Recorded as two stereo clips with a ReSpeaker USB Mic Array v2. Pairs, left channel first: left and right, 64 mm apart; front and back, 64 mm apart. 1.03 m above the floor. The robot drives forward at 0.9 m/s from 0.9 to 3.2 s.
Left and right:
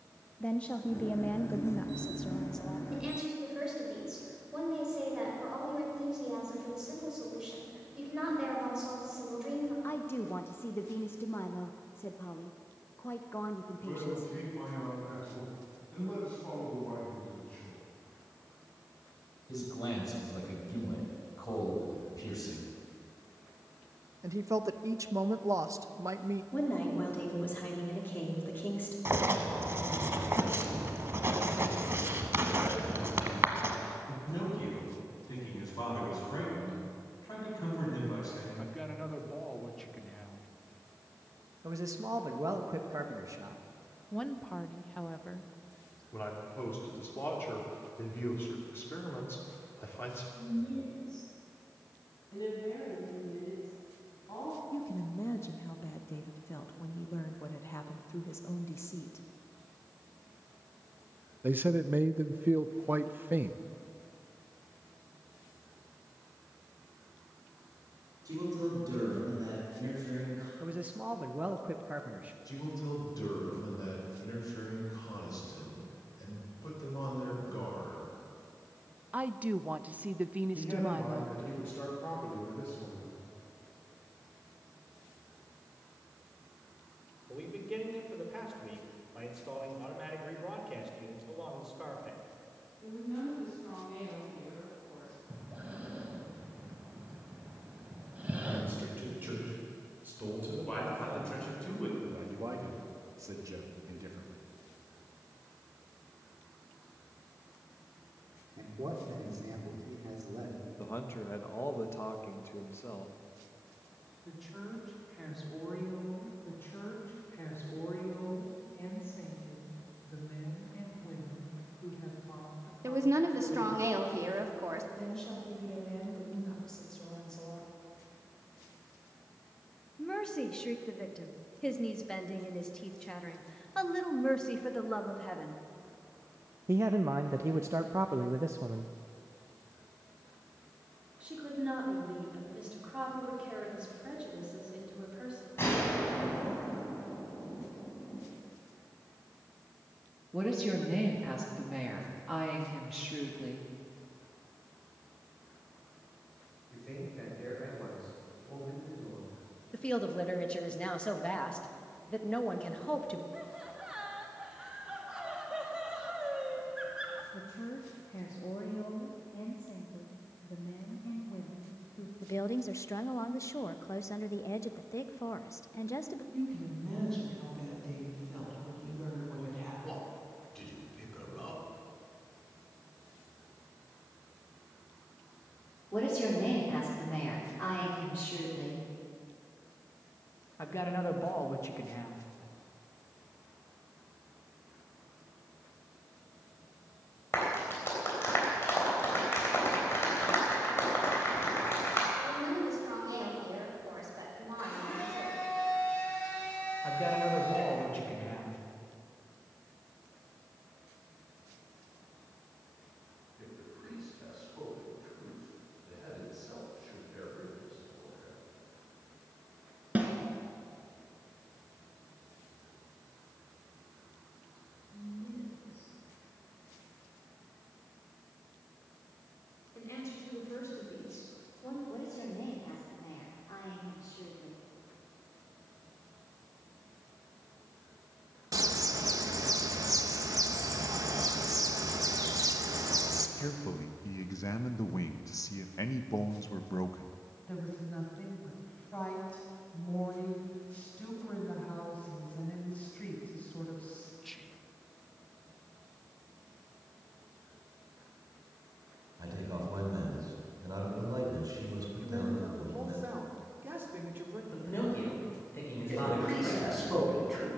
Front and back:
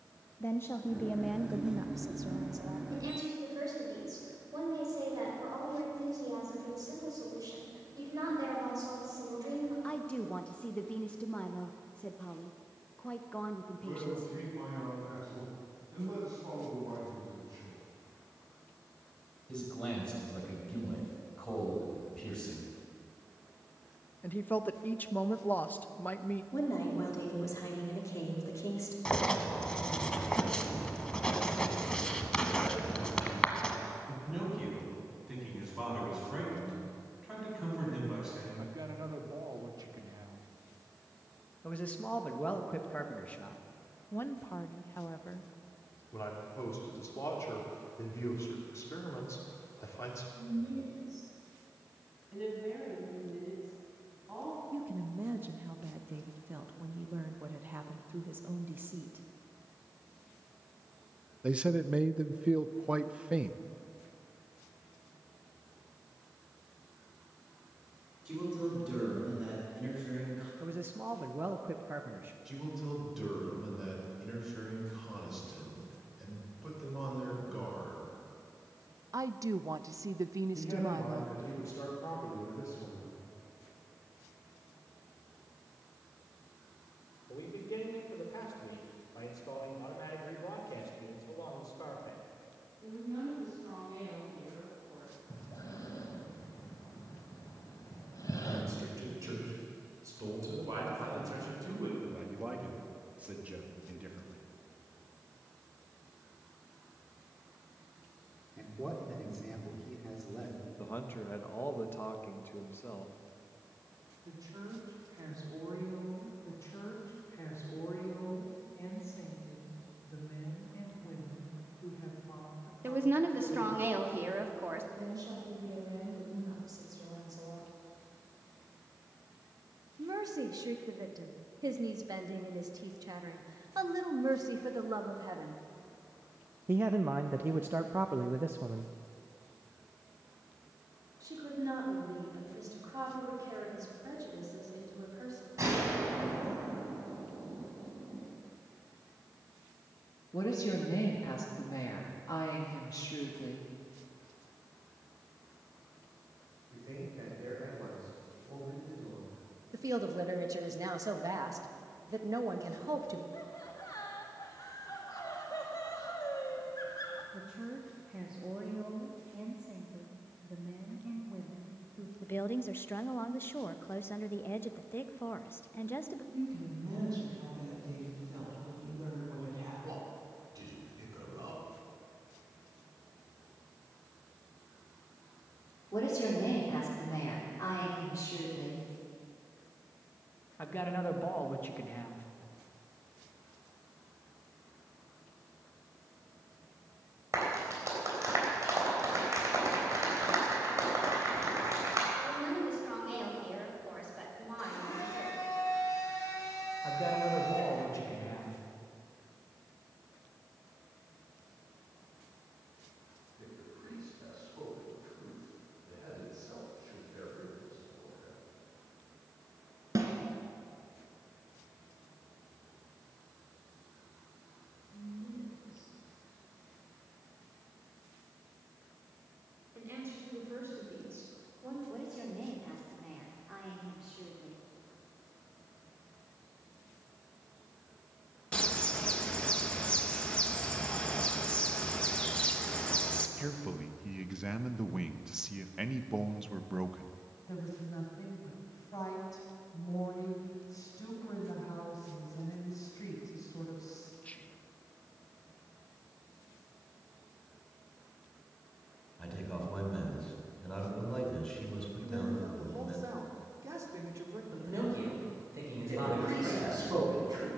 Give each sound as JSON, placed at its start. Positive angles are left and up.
{"t": 0.4, "sound": "a woman speaking", "azimuth_deg": 30, "distance_m": 0.6}
{"t": 2.9, "sound": "a woman speaking", "azimuth_deg": -165, "distance_m": 5.0}
{"t": 9.8, "sound": "a woman speaking", "azimuth_deg": 60, "distance_m": 0.7}
{"t": 13.8, "sound": "a man speaking", "azimuth_deg": 160, "distance_m": 7.5}
{"t": 19.5, "sound": "a man speaking", "azimuth_deg": 75, "distance_m": 5.5}
{"t": 24.2, "sound": "a woman speaking", "azimuth_deg": -60, "distance_m": 0.7}
{"t": 26.5, "sound": "a woman speaking", "azimuth_deg": 35, "distance_m": 3.0}
{"t": 29.1, "sound": "writing", "azimuth_deg": -70, "distance_m": 1.2}
{"t": 34.1, "sound": "a man speaking", "azimuth_deg": 100, "distance_m": 7.0}
{"t": 38.6, "sound": "a man speaking", "azimuth_deg": 175, "distance_m": 1.6}
{"t": 41.6, "sound": "a man speaking", "azimuth_deg": -65, "distance_m": 1.1}
{"t": 44.1, "sound": "a woman speaking", "azimuth_deg": 20, "distance_m": 0.8}
{"t": 46.1, "sound": "a man speaking", "azimuth_deg": 40, "distance_m": 2.5}
{"t": 50.4, "sound": "a woman speaking", "azimuth_deg": 170, "distance_m": 6.5}
{"t": 52.3, "sound": "a woman speaking", "azimuth_deg": 105, "distance_m": 6.5}
{"t": 54.7, "sound": "a woman speaking", "azimuth_deg": 130, "distance_m": 0.9}
{"t": 61.4, "sound": "a man speaking", "azimuth_deg": -120, "distance_m": 0.5}
{"t": 68.2, "sound": "a man speaking", "azimuth_deg": -115, "distance_m": 7.5}
{"t": 70.6, "sound": "a man speaking", "azimuth_deg": -145, "distance_m": 0.8}
{"t": 72.5, "sound": "a man speaking", "azimuth_deg": 95, "distance_m": 5.5}
{"t": 79.1, "sound": "a woman speaking", "azimuth_deg": -155, "distance_m": 0.5}
{"t": 80.5, "sound": "a man speaking", "azimuth_deg": 30, "distance_m": 3.5}
{"t": 87.3, "sound": "a man speaking", "azimuth_deg": -5, "distance_m": 3.0}
{"t": 92.8, "sound": "a woman speaking", "azimuth_deg": 165, "distance_m": 6.5}
{"t": 95.3, "sound": "breathing", "azimuth_deg": -20, "distance_m": 2.0}
{"t": 98.5, "sound": "a man speaking", "azimuth_deg": -150, "distance_m": 4.0}
{"t": 100.7, "sound": "a man speaking", "azimuth_deg": 165, "distance_m": 4.5}
{"t": 102.0, "sound": "a man speaking", "azimuth_deg": -115, "distance_m": 2.0}
{"t": 108.6, "sound": "a man speaking", "azimuth_deg": -90, "distance_m": 3.0}
{"t": 110.8, "sound": "a man speaking", "azimuth_deg": 50, "distance_m": 1.3}
{"t": 114.2, "sound": "a woman speaking", "azimuth_deg": 180, "distance_m": 3.0}
{"t": 116.4, "sound": "a woman speaking", "azimuth_deg": 40, "distance_m": 3.0}
{"t": 122.8, "sound": "a woman speaking", "azimuth_deg": -125, "distance_m": 1.5}
{"t": 124.9, "sound": "a woman speaking", "azimuth_deg": 170, "distance_m": 4.0}
{"t": 130.0, "sound": "a woman speaking", "azimuth_deg": 170, "distance_m": 1.3}
{"t": 136.7, "sound": "a man speaking", "azimuth_deg": -130, "distance_m": 0.5}
{"t": 141.2, "sound": "a woman speaking", "azimuth_deg": -160, "distance_m": 3.5}
{"t": 145.6, "sound": "a gunshot", "azimuth_deg": 140, "distance_m": 5.0}
{"t": 150.3, "sound": "a woman speaking", "azimuth_deg": 0, "distance_m": 1.5}
{"t": 156.7, "sound": "a man speaking", "azimuth_deg": 170, "distance_m": 6.0}
{"t": 159.7, "sound": "a woman speaking", "azimuth_deg": 165, "distance_m": 1.3}
{"t": 163.3, "sound": "laughter", "azimuth_deg": -15, "distance_m": 2.5}
{"t": 167.3, "sound": "a woman speaking", "azimuth_deg": 105, "distance_m": 1.4}
{"t": 172.2, "sound": "a woman speaking", "azimuth_deg": 55, "distance_m": 0.7}
{"t": 176.3, "sound": "a woman speaking", "azimuth_deg": 175, "distance_m": 7.0}
{"t": 179.8, "sound": "a man speaking", "azimuth_deg": 170, "distance_m": 3.5}
{"t": 185.9, "sound": "a woman speaking", "azimuth_deg": 35, "distance_m": 3.0}
{"t": 190.6, "sound": "a man speaking", "azimuth_deg": 55, "distance_m": 1.4}
{"t": 197.3, "sound": "a clap", "azimuth_deg": 140, "distance_m": 3.5}
{"t": 202.2, "sound": "a woman speaking", "azimuth_deg": -115, "distance_m": 5.0}
{"t": 204.6, "sound": "a blender", "azimuth_deg": 30, "distance_m": 4.5}
{"t": 206.8, "sound": "a man speaking", "azimuth_deg": 35, "distance_m": 4.0}
{"t": 213.4, "sound": "a man speaking", "azimuth_deg": -175, "distance_m": 7.5}
{"t": 219.9, "sound": "a snare drum", "azimuth_deg": -155, "distance_m": 2.0}
{"t": 224.9, "sound": "a woman speaking", "azimuth_deg": 35, "distance_m": 4.5}
{"t": 229.8, "sound": "a woman speaking", "azimuth_deg": 130, "distance_m": 2.5}
{"t": 231.9, "sound": "a woman speaking", "azimuth_deg": 100, "distance_m": 2.0}
{"t": 238.5, "sound": "a bird", "azimuth_deg": -70, "distance_m": 0.9}
{"t": 243.4, "sound": "a man speaking", "azimuth_deg": 100, "distance_m": 0.8}
{"t": 247.5, "sound": "a woman speaking", "azimuth_deg": 20, "distance_m": 5.0}
{"t": 254.2, "sound": "whispering", "azimuth_deg": 10, "distance_m": 0.6}
{"t": 259.2, "sound": "a man speaking", "azimuth_deg": -80, "distance_m": 3.5}
{"t": 262.0, "sound": "a man speaking", "azimuth_deg": -145, "distance_m": 2.5}
{"t": 264.5, "sound": "a man speaking", "azimuth_deg": 140, "distance_m": 5.0}
{"t": 265.9, "sound": "a man speaking", "azimuth_deg": -175, "distance_m": 8.0}